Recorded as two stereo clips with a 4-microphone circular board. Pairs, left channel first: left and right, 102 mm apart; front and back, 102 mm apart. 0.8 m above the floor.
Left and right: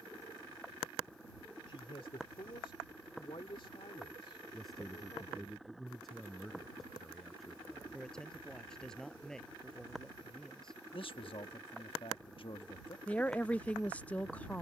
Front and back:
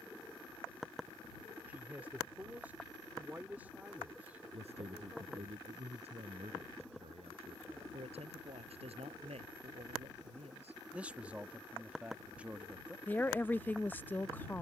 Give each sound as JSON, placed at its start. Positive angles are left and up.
{"t": 1.7, "sound": "a man speaking", "azimuth_deg": 110}
{"t": 4.5, "sound": "a man speaking", "azimuth_deg": 180}
{"t": 7.9, "sound": "a man speaking", "azimuth_deg": 175}
{"t": 10.9, "sound": "a man speaking", "azimuth_deg": 105}
{"t": 13.1, "sound": "a woman speaking", "azimuth_deg": 40}